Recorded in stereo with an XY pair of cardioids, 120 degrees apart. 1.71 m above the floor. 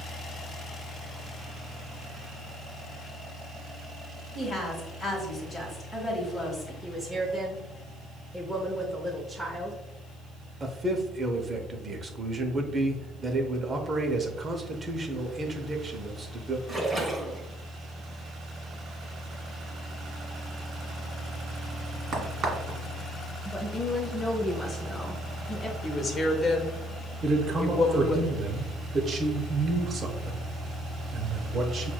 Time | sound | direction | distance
4.3 | a woman speaking | 20° left | 1.5 m
6.8 | a woman speaking | straight ahead | 0.8 m
10.6 | a man speaking | 25° right | 0.7 m
16.7 | a splash | 15° right | 1.1 m
22.1 | a crack | 35° right | 1.7 m
23.4 | a woman speaking | 20° left | 0.6 m
25.8 | a woman speaking | 35° left | 0.8 m
27.2 | a man speaking | 35° right | 1.0 m